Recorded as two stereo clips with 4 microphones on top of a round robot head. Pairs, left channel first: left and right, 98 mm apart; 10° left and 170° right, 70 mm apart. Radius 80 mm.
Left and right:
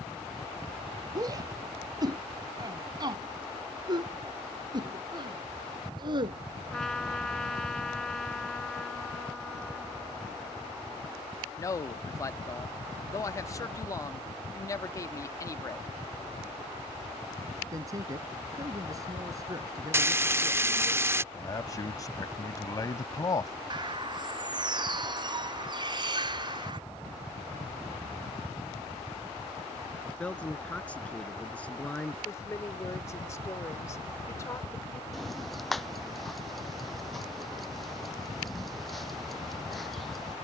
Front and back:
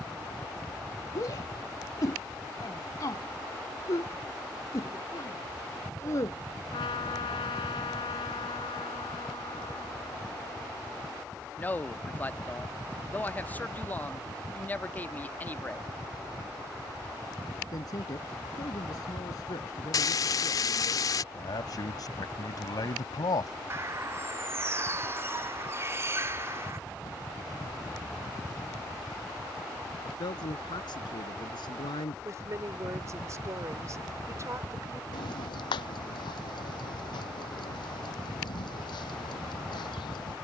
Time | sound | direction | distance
1.1 | a shout | 40° right | ?
6.7 | a trumpet | 5° left | ?
11.6 | a man speaking | 60° left | ?
17.7 | a man speaking | 35° right | ?
19.9 | frying | 25° right | ?
21.3 | a man speaking | 35° left | ?
23.7 | a bird | 120° right | ?
30.0 | a man speaking | 15° left | ?
32.2 | a woman speaking | 150° left | ?
35.1 | ticking | straight ahead | ?